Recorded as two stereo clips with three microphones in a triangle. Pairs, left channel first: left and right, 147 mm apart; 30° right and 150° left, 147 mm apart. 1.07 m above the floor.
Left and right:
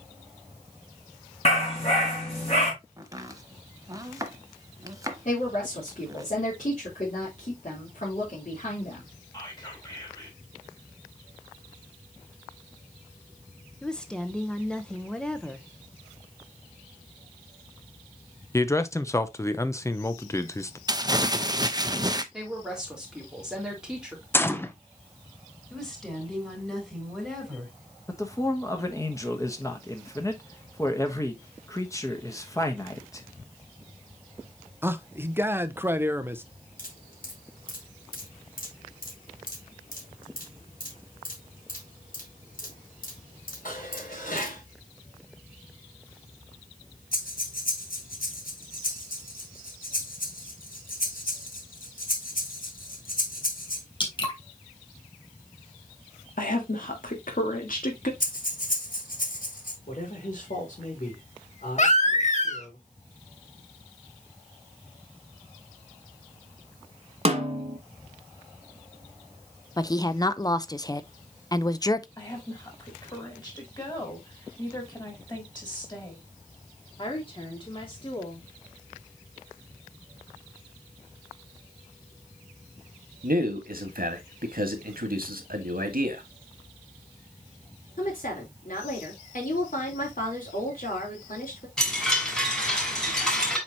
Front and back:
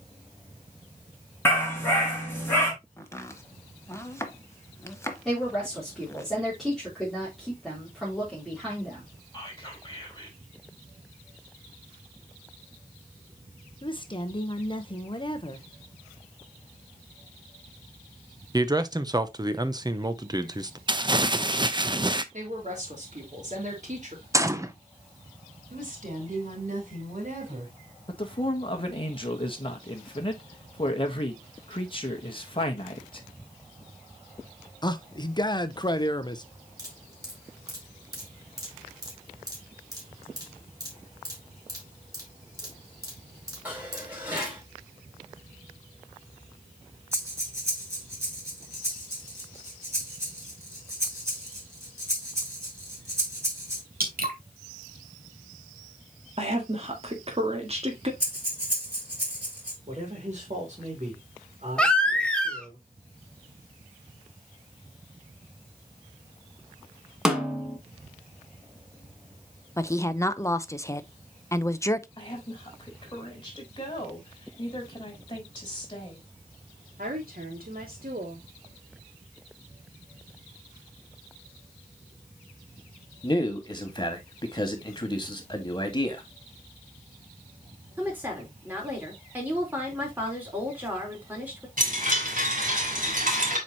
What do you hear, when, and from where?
1.4 s a dog barking: 45° left, 4 m
3.0 s chopping: 70° right, 0.9 m
5.2 s a woman speaking: 60° left, 3 m
9.3 s whispering: 30° left, 4 m
13.8 s a woman speaking: 10° left, 0.8 m
18.5 s a man speaking: 135° left, 0.6 m
20.9 s crumpling: 150° right, 0.6 m
22.3 s a woman speaking: 175° right, 3 m
24.3 s a gunshot: 135° left, 0.6 m
25.7 s a woman speaking: 175° left, 3.5 m
28.1 s a man speaking: 20° left, 1.2 m
34.8 s a man speaking: 30° right, 0.7 m
36.8 s dripping: 85° left, 3.5 m
43.6 s dishes clattering: 70° left, 3.5 m
47.1 s breathing: 80° left, 4.5 m
54.0 s dripping: 145° left, 2.5 m
56.4 s a woman speaking: 105° left, 1.7 m
58.2 s breathing: 70° left, 4.5 m
59.9 s a man speaking: 110° left, 2.5 m
61.8 s a baby crying: 55° left, 1.4 m
67.2 s a snare drum: 125° right, 1.6 m
69.8 s a woman speaking: 35° left, 0.6 m
72.2 s a woman speaking: 30° left, 4 m
77.0 s a woman speaking: 150° left, 2.5 m
83.2 s a man speaking: 90° right, 1.7 m
88.0 s a woman speaking: 75° left, 4 m
91.8 s a chime: 175° left, 3.5 m